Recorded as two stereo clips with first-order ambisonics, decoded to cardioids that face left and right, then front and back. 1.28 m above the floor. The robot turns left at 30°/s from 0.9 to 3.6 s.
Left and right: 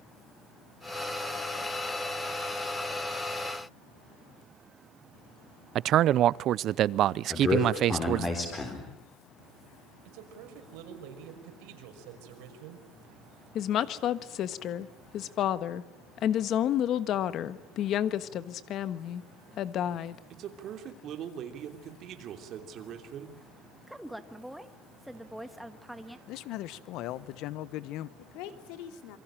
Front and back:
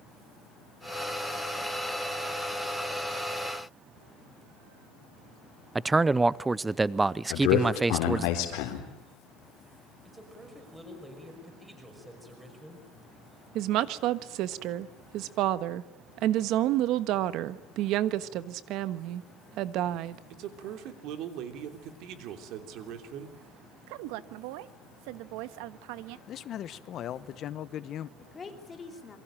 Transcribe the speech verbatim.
I turned and walked towards the dead bodies, keeping my face towards the ice pan. It's a perfect little lady of cathedral, said Sir Richmond. His much-loved sister, his father, and his own little daughter, the youngest of his family, had died. It's a perfect little lady of cathedral, said Sir Richmond. Come, Gluck, my boy, said the voice of the potty ant. This rather spoiled the general good humor. The great city snubbed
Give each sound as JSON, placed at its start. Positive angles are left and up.
{"t": 5.8, "sound": "a man speaking", "azimuth_deg": -105, "distance_m": 0.5}
{"t": 7.3, "sound": "a man speaking", "azimuth_deg": 20, "distance_m": 4.0}
{"t": 10.1, "sound": "a man speaking", "azimuth_deg": -95, "distance_m": 6.0}
{"t": 13.6, "sound": "a woman speaking", "azimuth_deg": 140, "distance_m": 1.2}
{"t": 20.3, "sound": "a man speaking", "azimuth_deg": -140, "distance_m": 3.0}
{"t": 23.9, "sound": "a woman speaking", "azimuth_deg": 180, "distance_m": 1.4}
{"t": 26.3, "sound": "a man speaking", "azimuth_deg": 55, "distance_m": 1.0}
{"t": 28.2, "sound": "a woman speaking", "azimuth_deg": 70, "distance_m": 3.5}